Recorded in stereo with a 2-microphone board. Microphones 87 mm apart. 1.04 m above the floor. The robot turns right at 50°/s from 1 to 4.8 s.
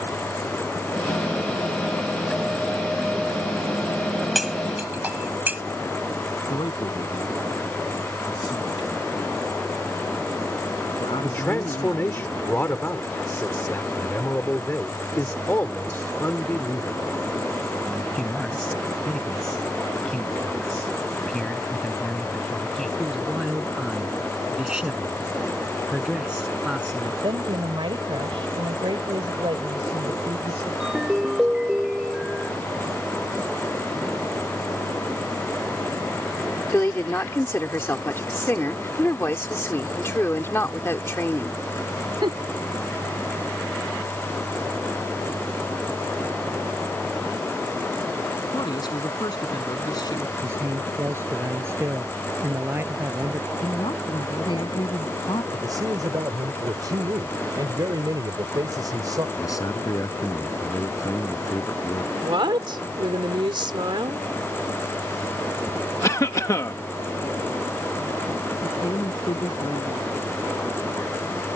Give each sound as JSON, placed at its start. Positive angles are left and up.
{"t": 4.3, "sound": "cutlery clinking", "side_deg": 0}
{"t": 6.5, "sound": "a man speaking", "side_deg": 80}
{"t": 11.2, "sound": "a man speaking", "side_deg": 25}
{"t": 17.8, "sound": "a man speaking", "side_deg": 5}
{"t": 23.0, "sound": "a man speaking", "side_deg": -10}
{"t": 27.2, "sound": "a woman speaking", "side_deg": -85}
{"t": 30.8, "sound": "a ringtone", "side_deg": -10}
{"t": 36.7, "sound": "a woman speaking", "side_deg": 30}
{"t": 42.2, "sound": "a giggle", "side_deg": -65}
{"t": 48.5, "sound": "a man speaking", "side_deg": 55}
{"t": 50.4, "sound": "a man speaking", "side_deg": -30}
{"t": 53.6, "sound": "a woman speaking", "side_deg": 80}
{"t": 55.5, "sound": "a man speaking", "side_deg": -50}
{"t": 59.4, "sound": "a man speaking", "side_deg": 45}
{"t": 62.2, "sound": "a woman speaking", "side_deg": -75}
{"t": 66.0, "sound": "a cough", "side_deg": 35}
{"t": 68.6, "sound": "a woman speaking", "side_deg": 65}